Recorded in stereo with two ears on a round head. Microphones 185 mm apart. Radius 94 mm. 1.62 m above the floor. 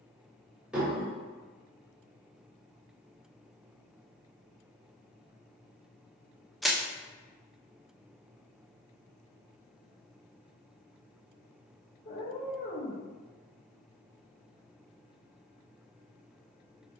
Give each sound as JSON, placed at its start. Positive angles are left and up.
{"t": 0.7, "sound": "dishes clattering", "side_deg": -5, "distance_m": 1.3}
{"t": 6.6, "sound": "crushing", "side_deg": 0, "distance_m": 0.5}
{"t": 12.1, "sound": "a cat meowing", "side_deg": 35, "distance_m": 1.0}